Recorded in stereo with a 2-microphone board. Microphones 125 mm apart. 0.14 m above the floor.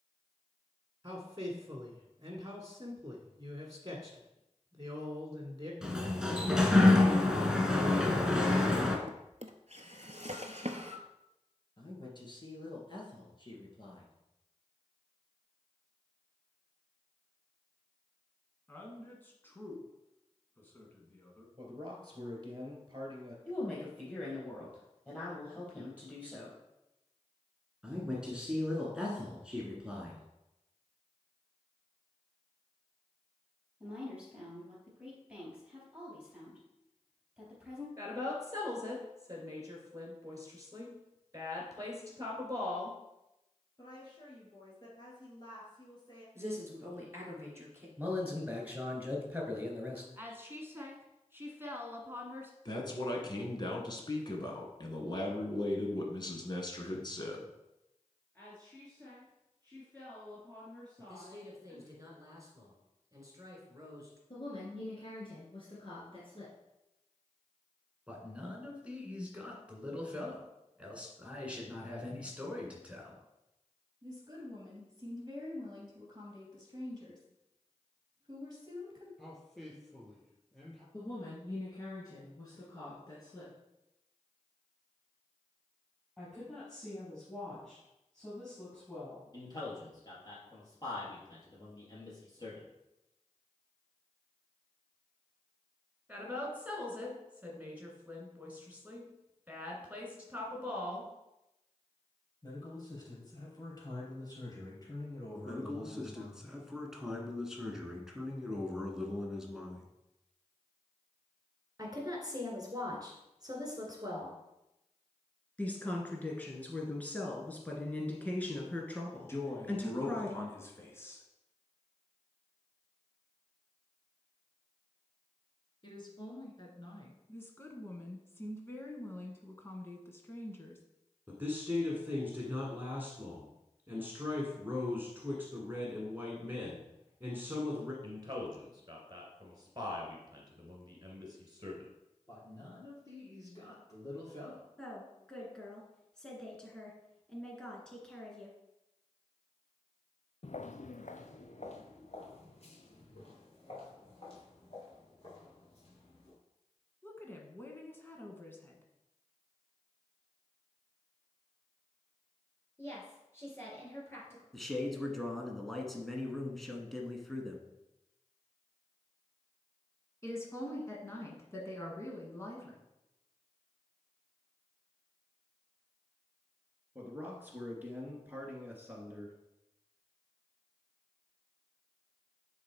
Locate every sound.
1.0 s a man speaking: 30° right (ahead or behind), 1.3 m
5.8 s a sliding door: 5° right (ahead or behind), 1.1 m
9.1 s a drawer: 65° right (ahead or behind), 0.7 m
11.8 s a man speaking: 40° left (ahead or behind), 2 m
18.7 s a man speaking: 15° left (ahead or behind), 1.7 m
21.6 s a man speaking: 35° right (ahead or behind), 2 m
23.4 s a woman speaking: 15° left (ahead or behind), 4 m
27.8 s a man speaking: 5° right (ahead or behind), 1.3 m
33.8 s a woman speaking: 10° right (ahead or behind), 3.5 m
38.0 s a woman speaking: 30° right (ahead or behind), 2.5 m
43.8 s a woman speaking: 35° left (ahead or behind), 2.5 m
46.4 s a woman speaking: 20° right (ahead or behind), 2.5 m
48.0 s a man speaking: 10° right (ahead or behind), 1.9 m
50.2 s a woman speaking: 20° right (ahead or behind), 1.4 m
52.6 s a man speaking: 35° left (ahead or behind), 1.6 m
58.4 s a woman speaking: 15° left (ahead or behind), 2 m
61.0 s a man speaking: 30° right (ahead or behind), 2.5 m
64.3 s a woman speaking: 45° left (ahead or behind), 2.5 m
68.1 s a man speaking: 10° right (ahead or behind), 1.9 m
74.0 s a woman speaking: 30° right (ahead or behind), 3 m
79.2 s a man speaking: 5° left (ahead or behind), 4 m
80.9 s a woman speaking: 30° left (ahead or behind), 2 m
86.2 s a woman speaking: 10° left (ahead or behind), 3.5 m
89.3 s a man speaking: 35° left (ahead or behind), 4 m
96.1 s a woman speaking: 10° right (ahead or behind), 2 m
102.4 s a man speaking: 30° left (ahead or behind), 3.5 m
105.4 s a man speaking: 5° right (ahead or behind), 1.4 m
111.8 s a woman speaking: 35° right (ahead or behind), 1.9 m
115.6 s a woman speaking: 10° left (ahead or behind), 1.5 m
119.3 s a man speaking: 20° left (ahead or behind), 1.7 m
125.8 s a woman speaking: 40° left (ahead or behind), 1.7 m
127.3 s a woman speaking: 20° left (ahead or behind), 1.2 m
131.3 s a man speaking: 15° right (ahead or behind), 1.5 m
138.0 s a man speaking: 35° right (ahead or behind), 2 m
142.3 s a man speaking: 25° left (ahead or behind), 3.5 m
144.8 s a woman speaking: 5° left (ahead or behind), 2.0 m
150.4 s footsteps: 55° left (ahead or behind), 0.5 m; by 156.3 s 50° left (ahead or behind), 5.5 m
157.0 s a woman speaking: 20° left (ahead or behind), 1.3 m
162.8 s a woman speaking: 20° left (ahead or behind), 3 m
164.5 s a man speaking: centre (ahead or behind), 1.3 m
170.2 s a woman speaking: 20° left (ahead or behind), 1.8 m
176.9 s a man speaking: 15° right (ahead or behind), 1.7 m